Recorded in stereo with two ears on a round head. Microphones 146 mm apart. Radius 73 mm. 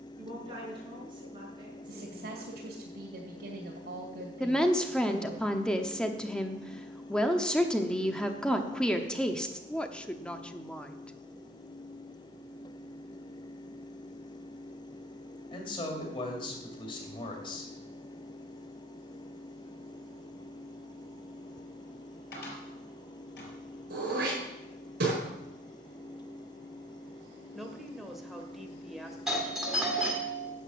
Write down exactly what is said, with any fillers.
The man's friend upon this said to him, "Well, certainly you have got queer tastes." "What should not you mind?" And so it was with Lucy Morris. Nobody knows how deep the asteroid is.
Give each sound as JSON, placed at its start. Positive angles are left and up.
{"t": 0.2, "sound": "a woman speaking", "side_deg": -30, "distance_m": 6.0}
{"t": 1.9, "sound": "a woman speaking", "side_deg": -65, "distance_m": 2.0}
{"t": 4.4, "sound": "a woman speaking", "side_deg": 5, "distance_m": 0.8}
{"t": 9.7, "sound": "a woman speaking", "side_deg": 5, "distance_m": 0.7}
{"t": 15.5, "sound": "a man speaking", "side_deg": 30, "distance_m": 2.0}
{"t": 22.3, "sound": "a cupboard door", "side_deg": 70, "distance_m": 4.0}
{"t": 23.9, "sound": "throat clearing", "side_deg": -65, "distance_m": 5.0}
{"t": 27.5, "sound": "a woman speaking", "side_deg": 0, "distance_m": 1.7}
{"t": 29.3, "sound": "a doorbell", "side_deg": -5, "distance_m": 1.6}